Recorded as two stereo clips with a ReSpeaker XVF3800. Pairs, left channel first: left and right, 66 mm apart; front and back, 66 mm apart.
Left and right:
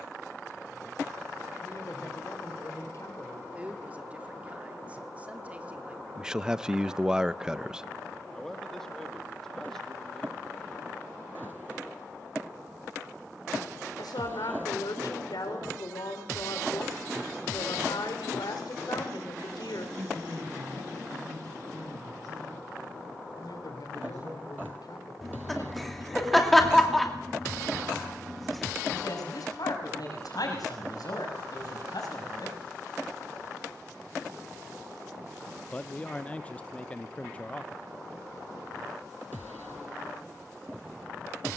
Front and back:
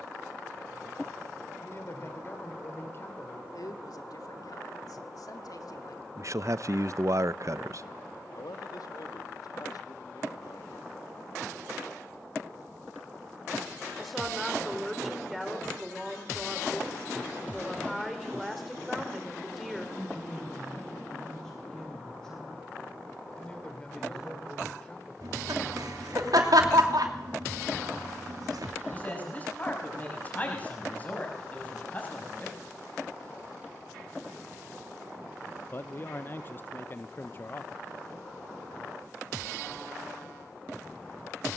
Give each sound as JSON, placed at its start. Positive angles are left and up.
{"t": 1.6, "sound": "a man speaking", "azimuth_deg": 50, "distance_m": 3.5}
{"t": 3.5, "sound": "a man speaking", "azimuth_deg": -20, "distance_m": 2.0}
{"t": 6.2, "sound": "a man speaking", "azimuth_deg": -170, "distance_m": 0.6}
{"t": 8.3, "sound": "a man speaking", "azimuth_deg": 5, "distance_m": 1.8}
{"t": 14.0, "sound": "a woman speaking", "azimuth_deg": 90, "distance_m": 4.0}
{"t": 19.9, "sound": "a man speaking", "azimuth_deg": -80, "distance_m": 9.5}
{"t": 23.3, "sound": "a man speaking", "azimuth_deg": 70, "distance_m": 3.0}
{"t": 25.2, "sound": "laughter", "azimuth_deg": 175, "distance_m": 2.5}
{"t": 28.9, "sound": "a man speaking", "azimuth_deg": 65, "distance_m": 6.0}
{"t": 35.7, "sound": "a man speaking", "azimuth_deg": 30, "distance_m": 0.5}